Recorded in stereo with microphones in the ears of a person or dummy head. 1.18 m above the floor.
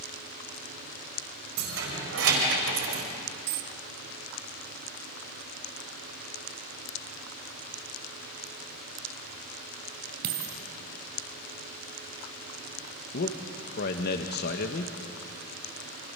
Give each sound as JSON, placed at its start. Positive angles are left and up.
{"t": 1.6, "sound": "keys jangling", "side_deg": -65, "distance_m": 5.0}
{"t": 3.5, "sound": "a dropped coin", "side_deg": -50, "distance_m": 1.8}
{"t": 10.2, "sound": "a dropped coin", "side_deg": -55, "distance_m": 4.0}
{"t": 13.1, "sound": "a man speaking", "side_deg": 55, "distance_m": 1.7}